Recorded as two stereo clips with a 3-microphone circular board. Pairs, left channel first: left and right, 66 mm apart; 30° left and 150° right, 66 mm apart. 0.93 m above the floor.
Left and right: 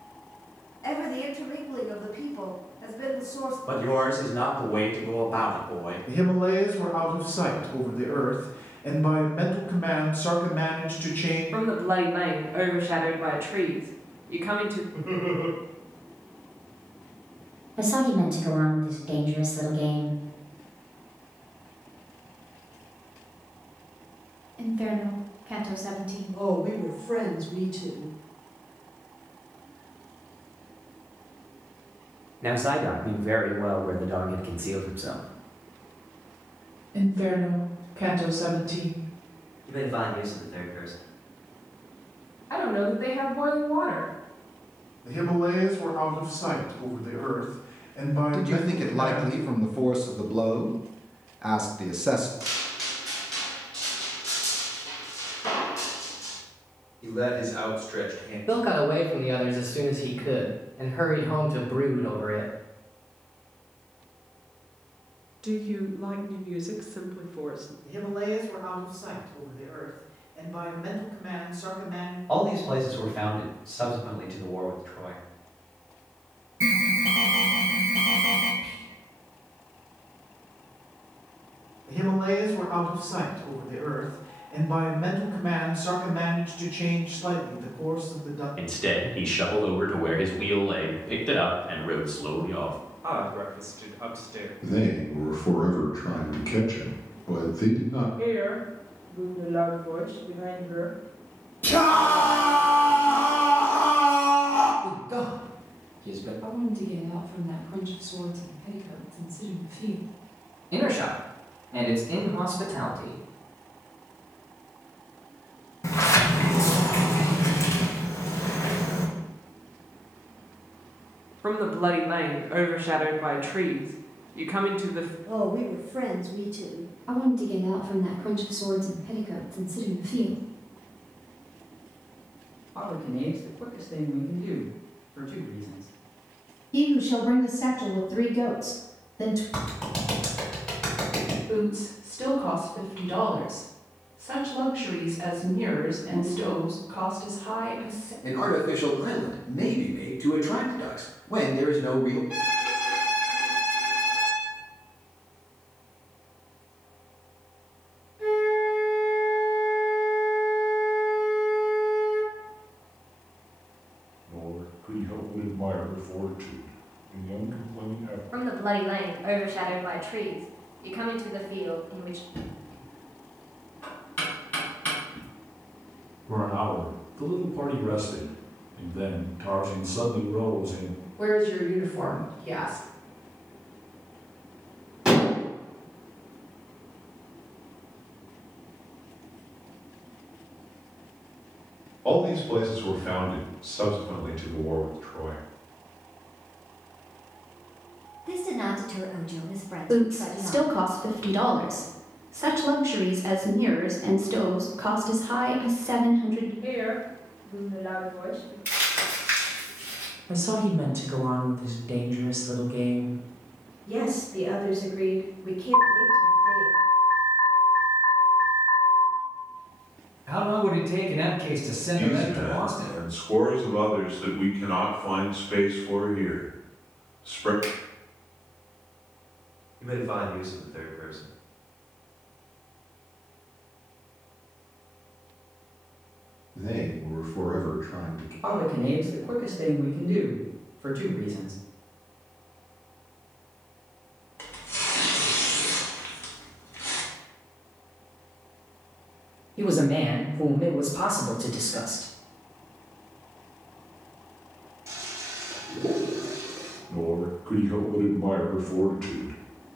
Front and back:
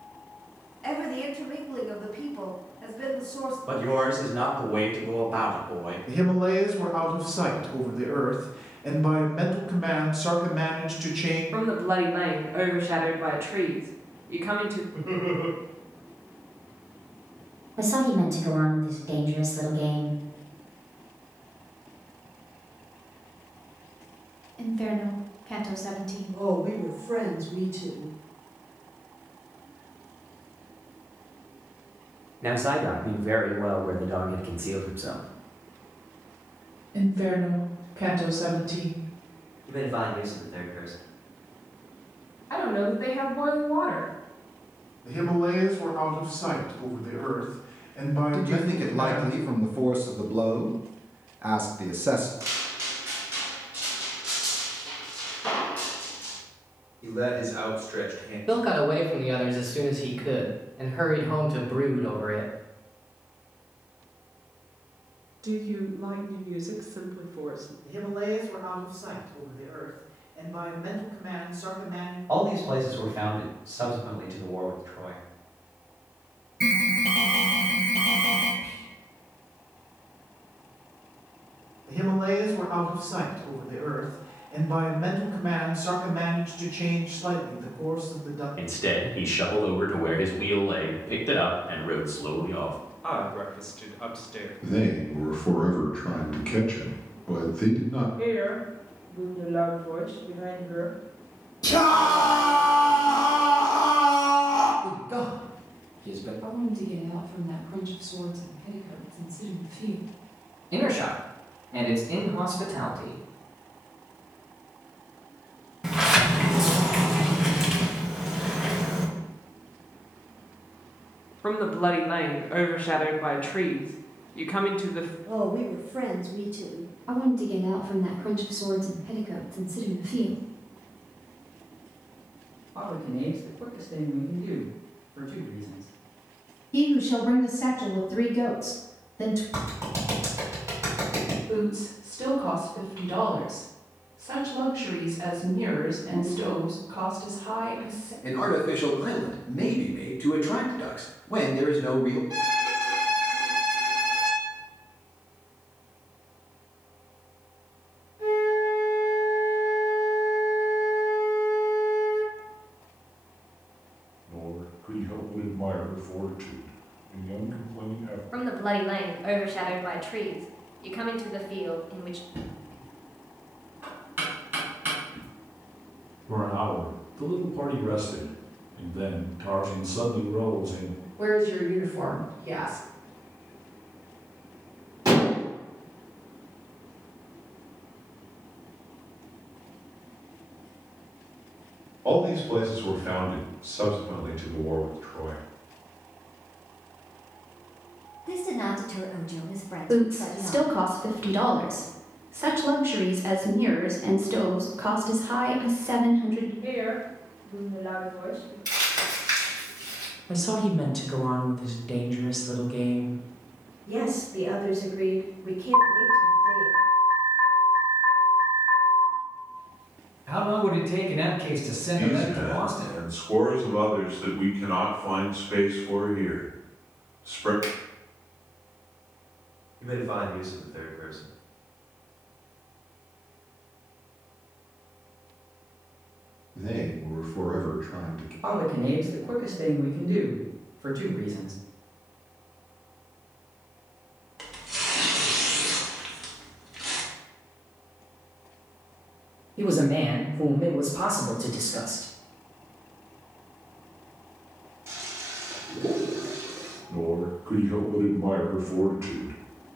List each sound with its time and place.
0.8 s a woman speaking: 110° left, 1.2 m
3.7 s a man speaking: 145° left, 1.2 m
6.1 s a man speaking: 125° left, 0.8 m
11.5 s a woman speaking: 125° right, 0.7 m
14.9 s laughter: 155° right, 1.6 m
17.8 s a woman speaking: 160° right, 1.2 m
24.6 s a woman speaking: 45° right, 0.7 m
26.3 s a woman speaking: 170° left, 1.5 m
32.4 s a man speaking: 120° right, 0.7 m
36.9 s a woman speaking: 125° right, 0.8 m
39.7 s a man speaking: 175° left, 1.5 m
42.5 s a woman speaking: 60° left, 1.2 m
45.0 s a man speaking: 95° left, 1.3 m
48.3 s a man speaking: 165° right, 0.5 m
52.4 s footsteps: 175° right, 1.8 m; by 56.4 s 70° left, 1.5 m
57.0 s a man speaking: 165° left, 1.8 m
58.5 s a man speaking: 125° left, 0.9 m
65.4 s a woman speaking: 170° right, 0.6 m
67.8 s a man speaking: straight behind, 1.6 m
72.3 s a man speaking: 170° left, 1.8 m
76.6 s an alarm: 65° right, 0.8 m
78.6 s whispering: 5° right, 1.0 m
81.9 s a man speaking: 155° right, 1.5 m
88.6 s a man speaking: 15° left, 0.8 m
93.0 s a man speaking: 50° right, 0.6 m
94.6 s a man speaking: 105° left, 0.7 m
98.2 s a woman speaking: 75° right, 0.8 m
101.6 s a scream: 30° left, 0.8 m
104.8 s a man speaking: 105° right, 0.9 m
106.4 s a woman speaking: 140° right, 1.6 m
110.7 s a man speaking: 140° right, 1.5 m
115.8 s a sliding door: 125° left, 0.5 m
121.4 s a woman speaking: 35° right, 0.6 m
125.3 s a woman speaking: 115° right, 0.5 m
127.1 s a woman speaking: 175° right, 1.5 m
132.8 s a man speaking: 165° right, 1.3 m
136.7 s a woman speaking: 70° left, 1.4 m
139.5 s a clap: 170° left, 1.8 m
141.5 s a woman speaking: 155° right, 1.5 m
148.2 s a man speaking: 80° left, 0.7 m
152.3 s a violin: 165° right, 1.3 m
158.2 s a flute: 175° right, 1.7 m
164.3 s a man speaking: 40° right, 1.0 m
168.3 s a woman speaking: 60° right, 0.8 m
172.3 s knocking: 155° left, 1.5 m
176.3 s a man speaking: 140° right, 1.8 m
181.2 s a woman speaking: 170° left, 1.8 m
185.1 s dishes clattering: 170° right, 1.7 m
192.1 s a man speaking: 170° left, 1.5 m
198.3 s a woman speaking: 5° left, 0.5 m
199.9 s a woman speaking: 110° right, 0.8 m
206.6 s a woman speaking: 170° left, 2.0 m
208.7 s crumpling: 150° right, 1.6 m
210.3 s a woman speaking: 55° right, 0.7 m
213.9 s a woman speaking: 165° left, 1.9 m
215.7 s an alarm: 155° left, 1.0 m
220.3 s a man speaking: 115° right, 1.1 m
222.0 s a man speaking: 165° left, 1.6 m
227.6 s a finger snap: 125° right, 1.2 m
229.8 s a man speaking: 155° right, 1.5 m
236.6 s a man speaking: 110° left, 1.2 m
238.4 s a man speaking: 145° right, 1.3 m
244.4 s tearing paper: 120° left, 0.7 m
249.6 s a man speaking: straight behind, 1.3 m
254.9 s a toilet flushing: 115° right, 0.7 m
256.9 s a man speaking: 170° left, 1.3 m